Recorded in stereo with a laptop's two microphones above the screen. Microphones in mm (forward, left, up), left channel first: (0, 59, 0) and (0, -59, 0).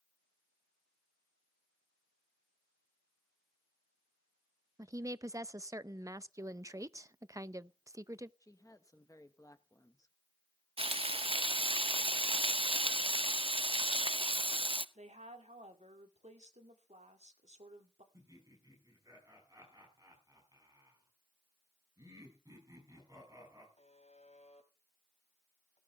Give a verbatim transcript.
But he may possess a certain masculine trait, a kind of secretive... She had some very black ones. They had, however, placed in the flask a sort of... Bu-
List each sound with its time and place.
4.8 s a woman speaking: 25° right (ahead or behind), 0.6 m
8.4 s a woman speaking: 30° left (ahead or behind), 1.2 m
10.8 s frying: 50° right (ahead or behind), 0.8 m
14.9 s a woman speaking: 75° right (ahead or behind), 2.5 m
18.1 s laughter: 30° right (ahead or behind), 6.5 m
23.8 s a buzzer: 80° left, 2.5 m